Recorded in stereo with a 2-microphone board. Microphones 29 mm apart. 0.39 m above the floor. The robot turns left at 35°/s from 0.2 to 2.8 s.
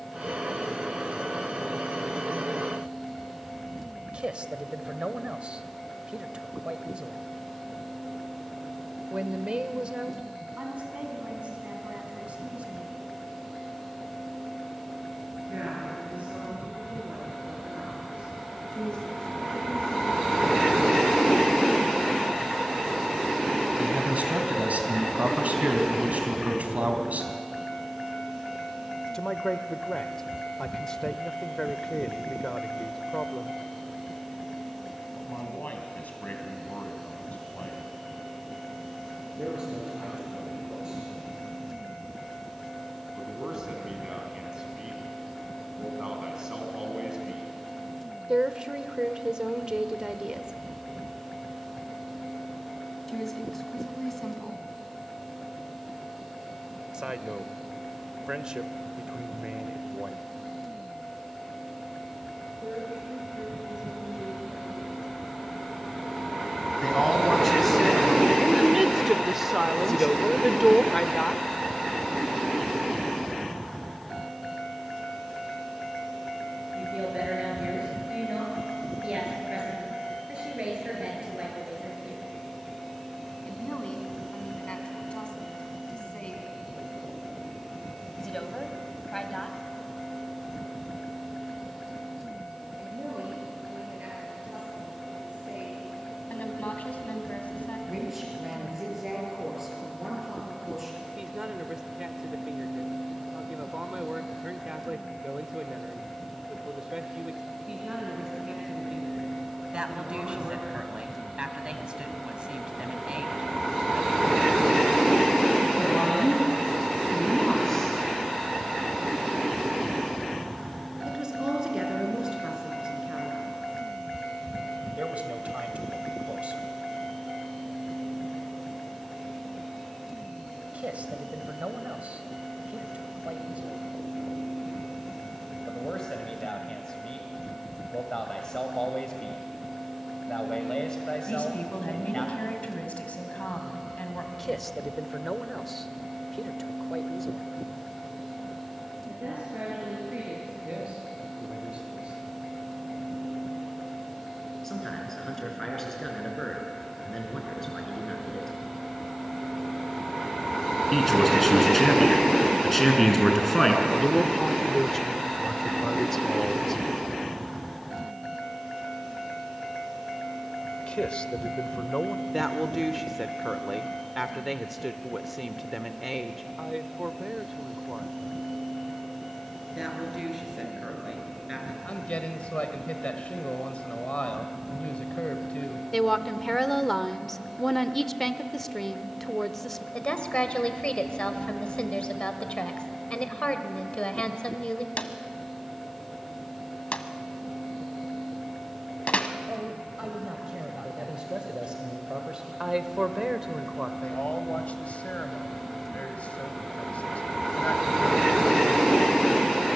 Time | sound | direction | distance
4.1 | a man speaking | 45° right (ahead or behind) | 1.3 m
9.1 | a woman speaking | 40° right (ahead or behind) | 1.3 m
10.6 | a woman speaking | 55° right (ahead or behind) | 4 m
15.5 | a woman speaking | 75° right (ahead or behind) | 8 m
18.7 | a woman speaking | 40° left (ahead or behind) | 2.5 m
23.8 | a man speaking | 70° right (ahead or behind) | 3 m
29.1 | a man speaking | 20° left (ahead or behind) | 1.1 m
35.1 | a man speaking | 70° left (ahead or behind) | 2.5 m
39.4 | a man speaking | 25° right (ahead or behind) | 5.5 m
43.2 | a man speaking | 25° right (ahead or behind) | 3 m
48.3 | a woman speaking | 30° right (ahead or behind) | 1.3 m
53.1 | a woman speaking | 5° left (ahead or behind) | 3 m
56.9 | a man speaking | 30° right (ahead or behind) | 1.1 m
62.6 | a woman speaking | 30° right (ahead or behind) | 7 m
66.8 | a man speaking | 5° left (ahead or behind) | 3.5 m
68.4 | a woman speaking | 15° right (ahead or behind) | 0.7 m
69.8 | a woman speaking | 20° left (ahead or behind) | 1.0 m
76.7 | a woman speaking | 40° right (ahead or behind) | 9 m
83.4 | a woman speaking | 40° left (ahead or behind) | 3.5 m
88.2 | a woman speaking | 10° left (ahead or behind) | 2.5 m
92.8 | a woman speaking | 65° right (ahead or behind) | 7 m
96.3 | a woman speaking | 65° left (ahead or behind) | 3.5 m
97.9 | a woman speaking | 10° right (ahead or behind) | 8.5 m
101.1 | a man speaking | 25° right (ahead or behind) | 1.1 m
107.6 | a man speaking | 25° right (ahead or behind) | 3.5 m
109.7 | a woman speaking | 35° right (ahead or behind) | 2.5 m
115.8 | a woman speaking | 20° left (ahead or behind) | 3.5 m
121.0 | a woman speaking | 30° right (ahead or behind) | 4.5 m
125.0 | a man speaking | 55° right (ahead or behind) | 2 m
130.7 | a man speaking | 60° right (ahead or behind) | 2 m
135.7 | a man speaking | 25° left (ahead or behind) | 1.8 m
141.3 | a woman speaking | 55° left (ahead or behind) | 3.5 m
144.3 | a man speaking | 5° left (ahead or behind) | 1.2 m
149.1 | a woman speaking | 75° right (ahead or behind) | 7 m
150.6 | a man speaking | 45° right (ahead or behind) | 7 m
154.6 | a man speaking | 15° left (ahead or behind) | 6 m
160.9 | a man speaking | 5° left (ahead or behind) | 5 m
163.9 | a man speaking | 15° left (ahead or behind) | 0.8 m
170.8 | a man speaking | 40° left (ahead or behind) | 1.1 m
172.3 | a woman speaking | 5° right (ahead or behind) | 0.8 m
176.6 | a man speaking | 15° right (ahead or behind) | 0.8 m
179.7 | a woman speaking | 15° right (ahead or behind) | 5 m
181.8 | a man speaking | 55° left (ahead or behind) | 1.4 m
185.9 | a woman speaking | 10° left (ahead or behind) | 1.0 m
189.9 | a woman speaking | 40° left (ahead or behind) | 1.9 m
195.0 | a drawer | 50° left (ahead or behind) | 1.4 m
199.5 | a man speaking | 40° right (ahead or behind) | 2.0 m
200.8 | a man speaking | 35° right (ahead or behind) | 1.8 m
202.6 | a man speaking | 20° right (ahead or behind) | 1.8 m
204.0 | a man speaking | 60° left (ahead or behind) | 1.6 m